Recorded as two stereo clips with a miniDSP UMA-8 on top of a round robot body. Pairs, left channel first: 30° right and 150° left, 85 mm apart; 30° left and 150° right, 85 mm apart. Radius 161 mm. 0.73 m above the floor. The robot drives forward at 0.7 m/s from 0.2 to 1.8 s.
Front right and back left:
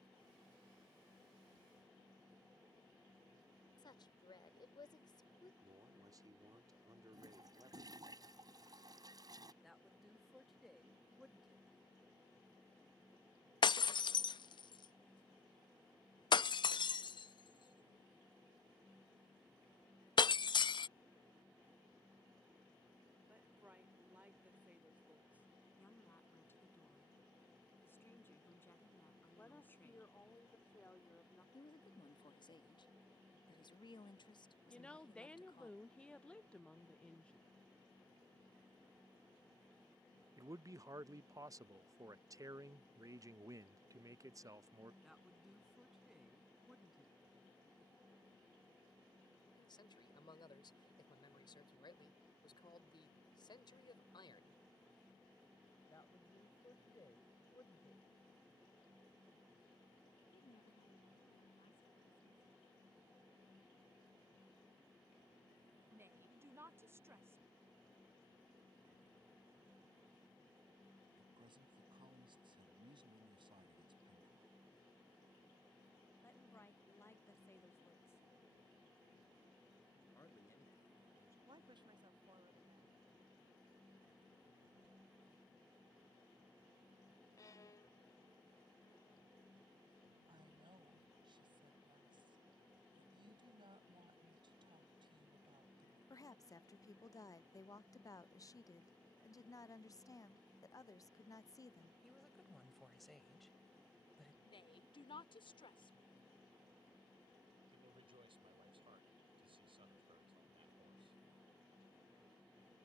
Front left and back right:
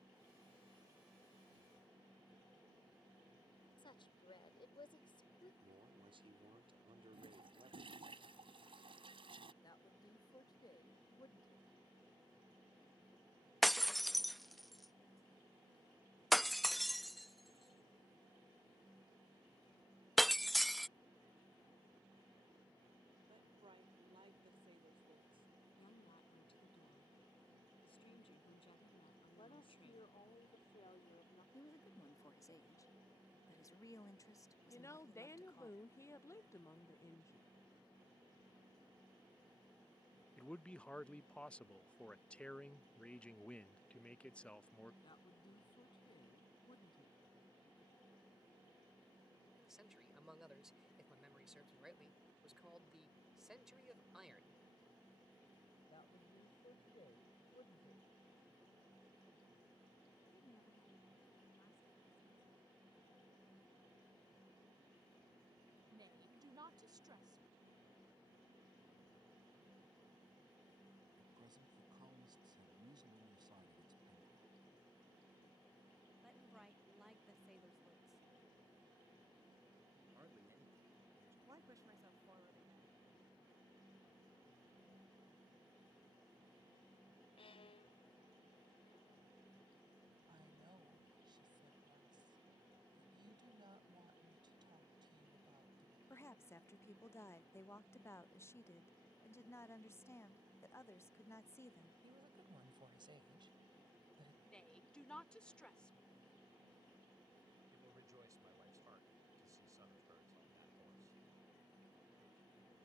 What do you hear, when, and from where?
3.8 s a woman speaking: 5° left
5.6 s a man speaking: 165° right
7.1 s a toilet flushing: 165° right
9.6 s a man speaking: 60° left
13.6 s breaking glass: 60° right
23.3 s a woman speaking: 140° right
25.8 s a woman speaking: 35° left
29.4 s a woman speaking: 40° left
31.5 s a woman speaking: 15° right
34.7 s a woman speaking: 35° left
40.4 s a man speaking: 105° left
45.0 s a man speaking: 65° left
49.5 s a man speaking: 65° right
55.9 s a man speaking: 20° left
60.3 s a woman speaking: 25° right
65.9 s a woman speaking: 160° right
71.2 s a man speaking: 175° left
76.2 s a woman speaking: 65° right
80.2 s a man speaking: 90° right
81.5 s a woman speaking: 165° left
87.4 s a violin: 20° left
90.3 s a woman speaking: 175° left
96.1 s a woman speaking: 15° right
102.0 s a woman speaking: 120° right
104.4 s a woman speaking: 50° right
107.7 s a man speaking: 160° left